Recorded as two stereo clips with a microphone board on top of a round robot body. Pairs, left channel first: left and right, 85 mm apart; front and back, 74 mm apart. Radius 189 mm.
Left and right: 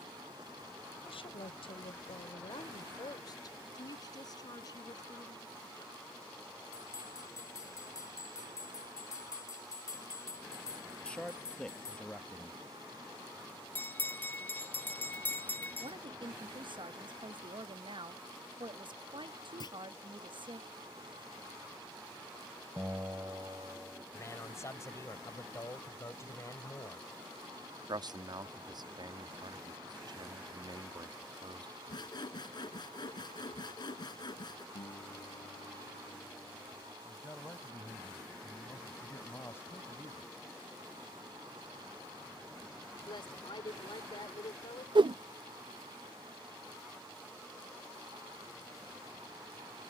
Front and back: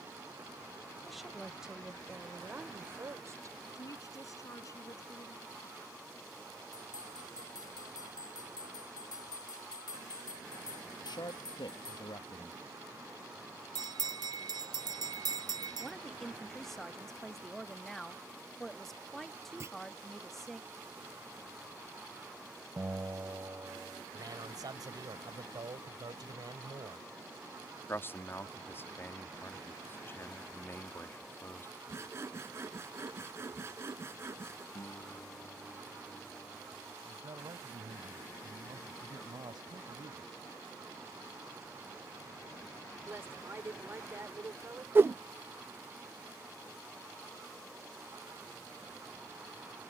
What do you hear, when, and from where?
1.0 s a woman speaking: 90° left; by 3.6 s 135° left
3.7 s a woman speaking: 45° left
6.7 s a bell: 35° left
11.0 s a man speaking: 10° left
13.8 s a bell: 155° left
15.8 s a woman speaking: 85° right
19.6 s a clunk: 125° left
22.8 s a guitar: 145° right
24.1 s a man speaking: 145° left
27.9 s a man speaking: 60° right
31.9 s sawing: 125° left
34.8 s a guitar: 55° left
37.0 s a man speaking: 150° left
43.0 s a woman speaking: 120° left
45.0 s a whoosh: 120° right